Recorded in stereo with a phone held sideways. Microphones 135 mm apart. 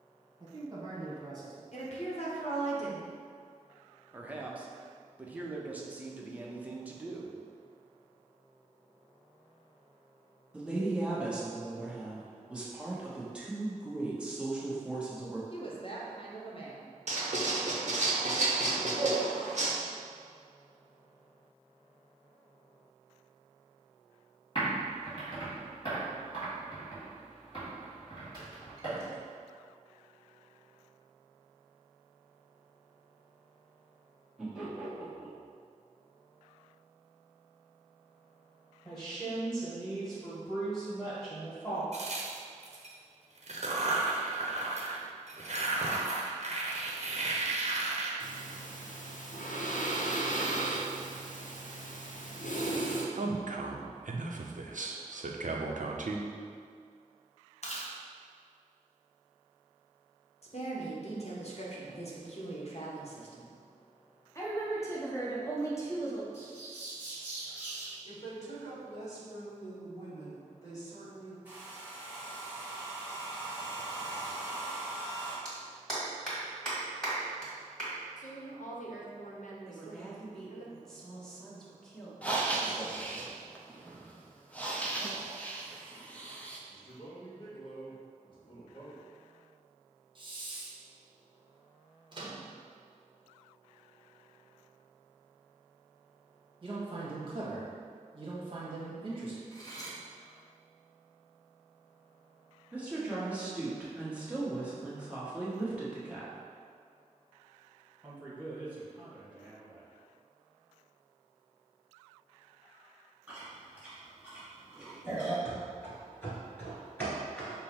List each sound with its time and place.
0.4 s a man speaking: 25° right (ahead or behind), 1.1 m
1.7 s a woman speaking: 55° left (ahead or behind), 0.7 m
4.1 s a man speaking: 10° right (ahead or behind), 0.6 m
10.5 s a woman speaking: 10° right (ahead or behind), 1.0 m
15.5 s a woman speaking: 40° left (ahead or behind), 0.8 m
17.1 s writing: 60° right (ahead or behind), 0.7 m
19.0 s a cowbell: 35° left (ahead or behind), 1.8 m
24.6 s typing on a keyboard: 40° left (ahead or behind), 1.7 m
28.3 s a squeak: 30° right (ahead or behind), 1.5 m
34.4 s laughter: 5° right (ahead or behind), 1.0 m
38.9 s a woman speaking: 5° left (ahead or behind), 1.6 m
41.9 s a crack: 55° right (ahead or behind), 0.6 m
48.2 s breathing: 70° left (ahead or behind), 0.5 m
53.1 s a man speaking: 70° right (ahead or behind), 0.5 m
57.6 s chewing: 55° left (ahead or behind), 0.6 m
60.4 s a woman speaking: 50° left (ahead or behind), 0.9 m
64.3 s a woman speaking: 20° left (ahead or behind), 0.9 m
66.3 s a bird: 10° right (ahead or behind), 1.9 m
68.0 s a woman speaking: 25° left (ahead or behind), 1.8 m
71.5 s a hair dryer: 10° right (ahead or behind), 1.4 m
75.5 s a clap: 5° left (ahead or behind), 1.7 m
78.2 s a woman speaking: 70° left (ahead or behind), 0.8 m
79.7 s a woman speaking: 5° left (ahead or behind), 1.0 m
82.2 s breathing: 10° left (ahead or behind), 0.5 m
86.7 s a man speaking: 40° left (ahead or behind), 1.2 m
90.2 s a hiss: 40° right (ahead or behind), 0.7 m
92.1 s a microwave: 35° right (ahead or behind), 0.8 m
96.6 s a man speaking: 40° right (ahead or behind), 1.2 m
99.5 s cutlery clinking: 30° left (ahead or behind), 0.7 m
102.7 s a woman speaking: 10° right (ahead or behind), 1.1 m
108.0 s a man speaking: 10° right (ahead or behind), 1.4 m
113.3 s chewing: 10° right (ahead or behind), 1.9 m
115.5 s running footsteps: 20° left (ahead or behind), 1.8 m; by 117.7 s 10° left (ahead or behind), 1.4 m